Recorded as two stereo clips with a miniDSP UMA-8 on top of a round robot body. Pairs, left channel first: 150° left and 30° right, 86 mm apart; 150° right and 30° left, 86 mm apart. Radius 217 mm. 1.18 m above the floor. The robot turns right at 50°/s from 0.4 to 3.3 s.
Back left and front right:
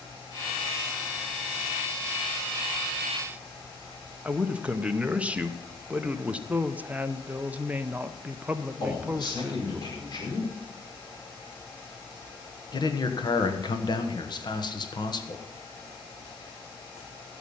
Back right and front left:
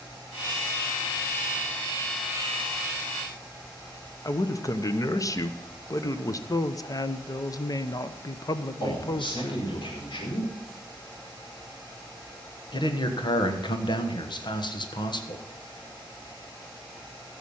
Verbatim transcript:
I would have come to nurse you, but it was those handbills may not be publicly oh, posted. Something detains you? Get in your car and come down here as fast as possible.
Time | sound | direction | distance
4.2 | a man speaking | 105° right | 1.2 m
6.5 | a woman speaking | 105° right | 0.6 m
8.8 | a man speaking | 170° right | 5 m
12.7 | a man speaking | 175° right | 1.8 m